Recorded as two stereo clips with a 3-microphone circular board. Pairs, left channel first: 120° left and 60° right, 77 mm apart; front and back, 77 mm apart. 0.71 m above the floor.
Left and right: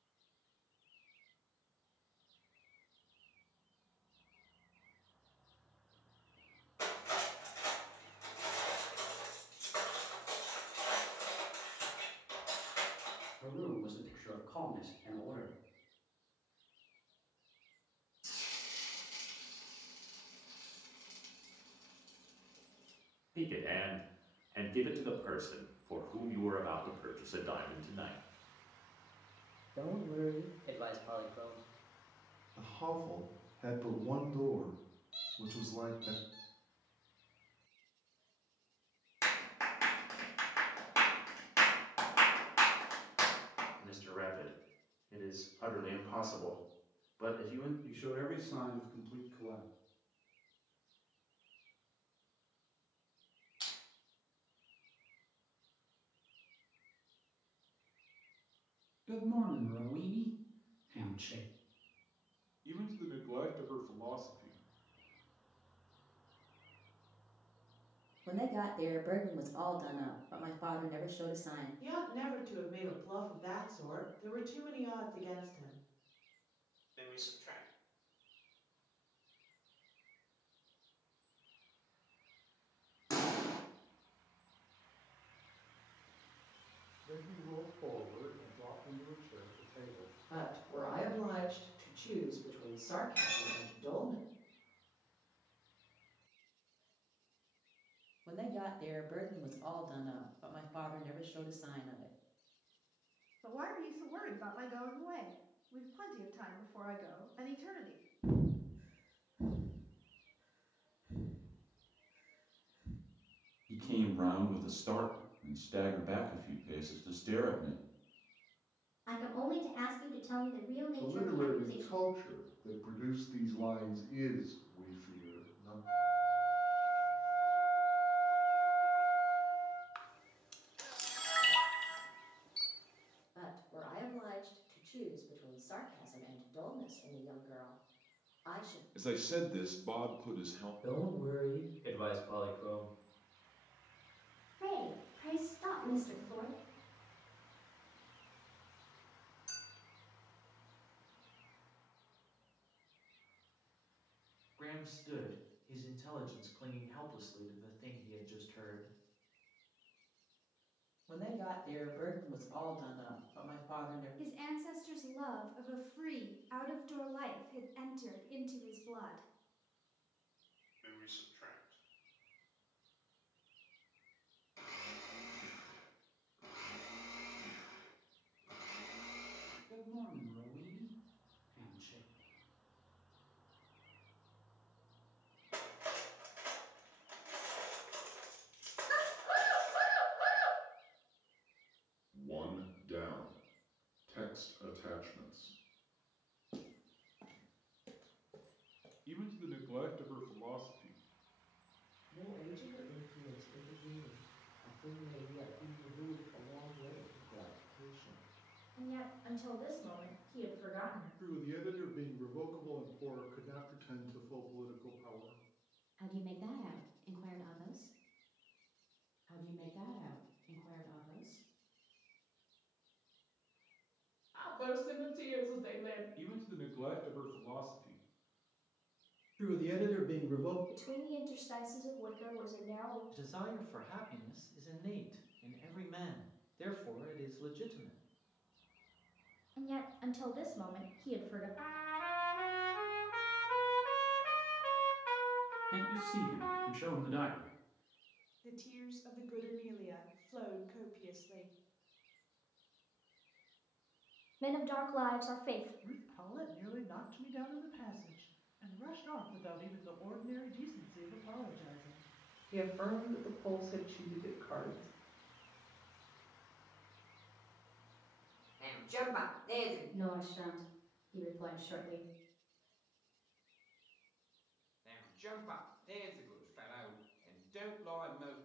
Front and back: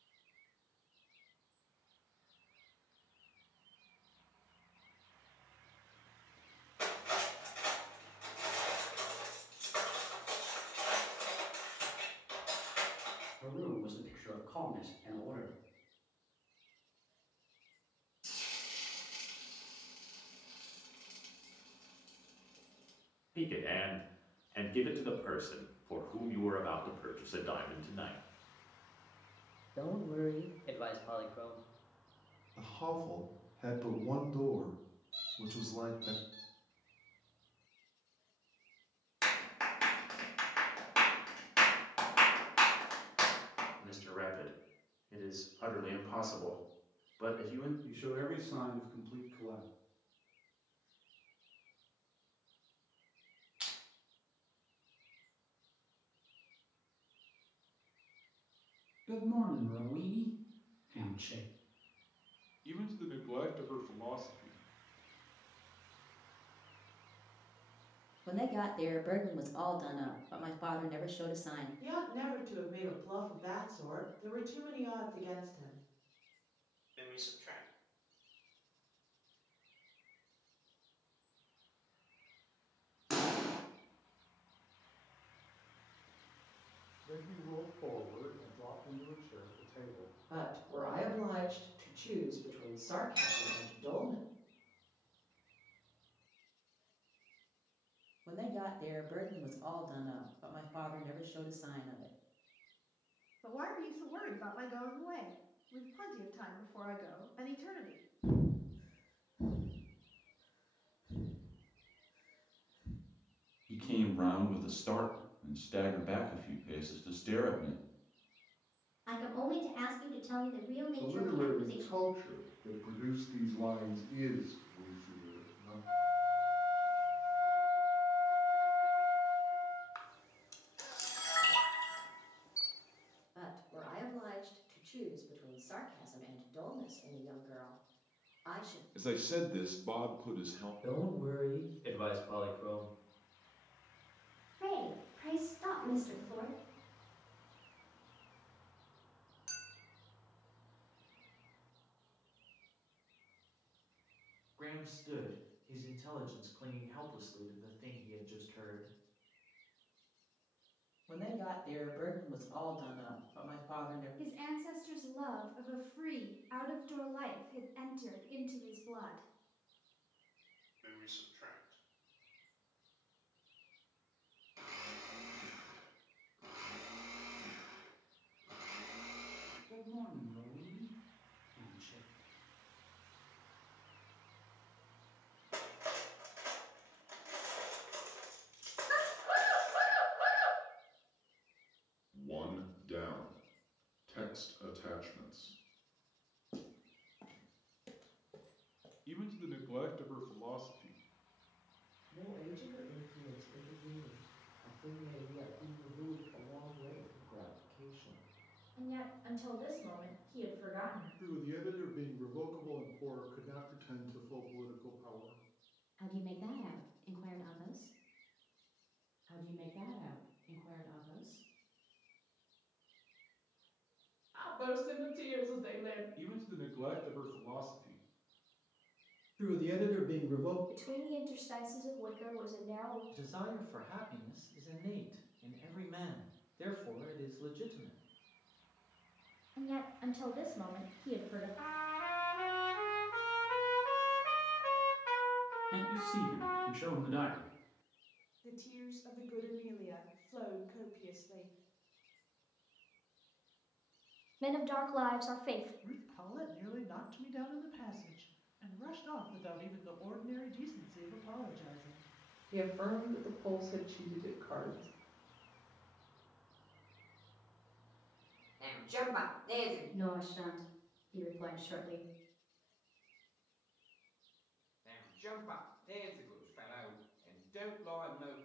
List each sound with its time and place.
6.8 s cutlery clinking: 75° left, 2 m
13.4 s a man speaking: 105° left, 2 m
18.2 s frying: 75° left, 1.8 m
23.4 s a man speaking: 50° right, 0.8 m
29.8 s a man speaking: 60° right, 0.6 m
32.6 s a man speaking: 110° right, 0.9 m
35.1 s a squeak: 140° right, 0.8 m
39.2 s a clap: 75° left, 1.2 m
43.8 s a man speaking: 85° left, 1.1 m
47.8 s a man speaking: 155° right, 1.2 m
53.6 s crushing: 105° left, 1.0 m
59.1 s a man speaking: 125° right, 1.5 m
62.6 s a man speaking: 80° right, 0.8 m
68.3 s a woman speaking: 85° right, 0.7 m
71.8 s a woman speaking: 135° left, 2 m
77.0 s a man speaking: 115° left, 1.6 m
83.1 s a pop: 90° left, 1.2 m
87.0 s a man speaking: 20° right, 0.8 m
90.3 s a woman speaking: 140° left, 1.4 m
93.2 s dishes clattering: 175° right, 1.5 m
98.3 s a woman speaking: 135° right, 0.8 m
103.4 s a woman speaking: 30° right, 0.8 m
108.2 s breathing: 5° left, 0.8 m
113.7 s a man speaking: 75° right, 1.0 m
119.1 s a woman speaking: 80° left, 1.5 m
121.0 s a man speaking: 125° left, 1.7 m
125.8 s a flute: 150° left, 1.5 m
129.9 s a camera shutter: 40° left, 0.5 m
133.3 s a woman speaking: 90° left, 1.7 m
138.9 s a man speaking: 125° right, 0.5 m
140.8 s a man speaking: 75° left, 2.0 m
144.6 s a woman speaking: 100° left, 2 m
149.5 s a clink: 100° left, 1.7 m
154.6 s a man speaking: 130° left, 1.8 m
161.1 s a woman speaking: 80° left, 2 m
164.2 s a woman speaking: 135° right, 0.9 m
170.8 s a man speaking: 170° left, 1.4 m
174.6 s a blender: 155° left, 1.0 m
179.7 s a man speaking: 105° left, 1.9 m
185.5 s cutlery clinking: 125° right, 0.7 m
188.9 s a scream: 125° left, 1.4 m
192.1 s a man speaking: 80° right, 0.9 m
196.5 s footsteps: 25° left, 0.9 m; by 198.9 s 120° right, 1.2 m
199.1 s a man speaking: 70° right, 0.6 m
202.1 s a woman speaking: 110° left, 1.7 m
208.8 s a woman speaking: 135° left, 2 m
211.2 s a man speaking: 155° left, 1.4 m
216.0 s a woman speaking: 25° right, 0.7 m
219.3 s a woman speaking: 145° left, 1.0 m
224.3 s a woman speaking: 120° left, 1.3 m
226.2 s a man speaking: 170° left, 1.1 m
229.4 s a man speaking: 170° right, 1.0 m
230.7 s a woman speaking: 140° left, 1.4 m
233.1 s a man speaking: straight behind, 0.9 m
239.6 s a woman speaking: 135° right, 0.8 m
241.6 s a trumpet: 50° left, 1.1 m
245.7 s a man speaking: 130° right, 0.9 m
248.4 s a woman speaking: 40° left, 0.8 m
254.4 s a woman speaking: 105° left, 0.6 m
255.8 s a woman speaking: 85° left, 0.6 m
262.5 s a woman speaking: 175° right, 1.2 m
268.6 s a man speaking: 165° left, 1.6 m
269.9 s a woman speaking: 75° left, 2 m
274.9 s a man speaking: 35° left, 1.0 m